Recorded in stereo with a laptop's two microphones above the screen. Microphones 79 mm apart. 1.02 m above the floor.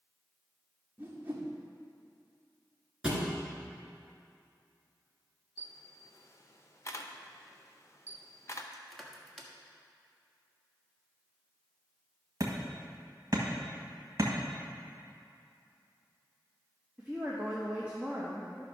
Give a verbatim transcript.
If you are going away tomorrow,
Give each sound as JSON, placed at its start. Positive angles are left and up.
{"t": 1.0, "sound": "a whoosh", "side_deg": -25, "distance_m": 2.0}
{"t": 3.0, "sound": "a thud", "side_deg": -10, "distance_m": 2.5}
{"t": 5.6, "sound": "a camera shutter", "side_deg": 40, "distance_m": 0.8}
{"t": 8.7, "sound": "crushing", "side_deg": 0, "distance_m": 1.5}
{"t": 12.4, "sound": "hammering", "side_deg": -50, "distance_m": 1.9}
{"t": 17.0, "sound": "a woman speaking", "side_deg": -15, "distance_m": 1.3}